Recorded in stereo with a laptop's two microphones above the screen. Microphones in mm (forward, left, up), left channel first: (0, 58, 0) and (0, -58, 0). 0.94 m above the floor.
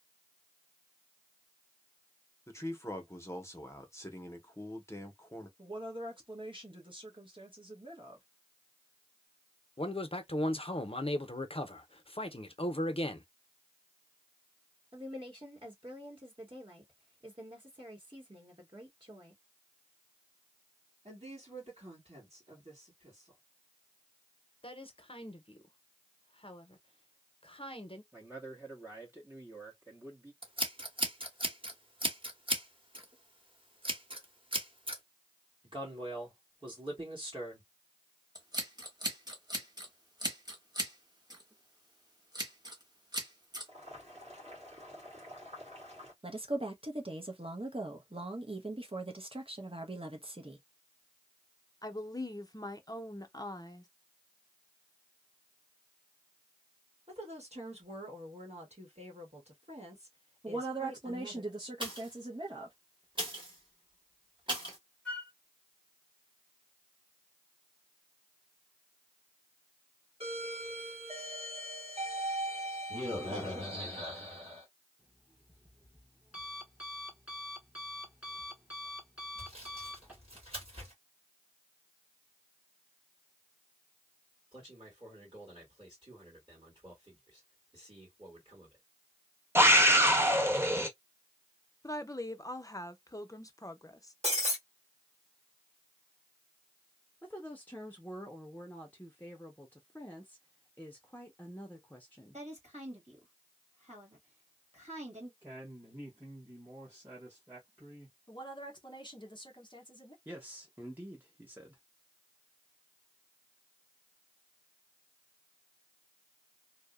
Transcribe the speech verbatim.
The tree frog was also out, sitting in a cool, damp corner. What other explanation do the circumstances admit of? One goes back to one's home, unable to recover, fighting it over again. Illumination, as brilliant as the daylight, is the necessary seasoning of a great joy. And these were the contents of this epistle. That is kind of you. However, kind and... My mother had arrived at New York and would be... Gunwale was lipping astern. Let us go back to the days of long ago, long even before the destruction of our beloved city. I believe my own eyes. Whether those terms were or were not too favorable to France... What other explanation another... did the circumstances admit of? You'll never pick up. Clutching my four hundred gold, and I placed two hundred of them on twelve figures to see what would come of it. But I believe I'll have Pilgrim's Progress. Whether those terms were or were not too favorable to France is quite another question. That is kind of you. However, kind and... Can anything be more satisfactory? What other explanation did the circumstances admit? Yes, indeed, he said.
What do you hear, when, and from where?
2.5 s a man speaking: 25° left (ahead or behind), 0.7 m
5.6 s a woman speaking: 45° right (ahead or behind), 0.9 m
9.8 s a man speaking: 55° left (ahead or behind), 0.6 m
14.9 s a woman speaking: 45° right (ahead or behind), 0.9 m
21.1 s a woman speaking: 55° right (ahead or behind), 1.5 m
24.6 s a woman speaking: 50° left (ahead or behind), 0.7 m
28.1 s a man speaking: 20° right (ahead or behind), 0.9 m
30.4 s scissors: 45° right (ahead or behind), 0.9 m
35.6 s a man speaking: 45° right (ahead or behind), 1.4 m
38.4 s scissors: 35° right (ahead or behind), 0.8 m
43.7 s boiling: 65° right (ahead or behind), 1.4 m
46.2 s a woman speaking: 50° right (ahead or behind), 0.7 m
51.8 s a woman speaking: 35° left (ahead or behind), 0.5 m
57.1 s a woman speaking: 70° right (ahead or behind), 1.2 m
60.4 s a woman speaking: 40° right (ahead or behind), 0.8 m
61.8 s a pop: 45° right (ahead or behind), 1.0 m
65.0 s a flute: 10° left (ahead or behind), 0.6 m
70.2 s a doorbell: 60° right (ahead or behind), 2.0 m
75.0 s an alarm clock: 15° right (ahead or behind), 1.4 m
79.4 s sawing: 55° right (ahead or behind), 1.7 m
84.5 s a man speaking: 40° right (ahead or behind), 1.6 m
89.5 s a scream: 20° right (ahead or behind), 0.8 m
91.8 s a woman speaking: 30° left (ahead or behind), 0.5 m
94.2 s breaking glass: 70° right (ahead or behind), 1.4 m
97.2 s a woman speaking: 15° left (ahead or behind), 0.5 m
102.3 s a woman speaking: 75° right (ahead or behind), 1.4 m
105.4 s a woman speaking: 25° right (ahead or behind), 1.1 m
108.3 s a woman speaking: 40° left (ahead or behind), 0.8 m
110.2 s a man speaking: 15° right (ahead or behind), 0.7 m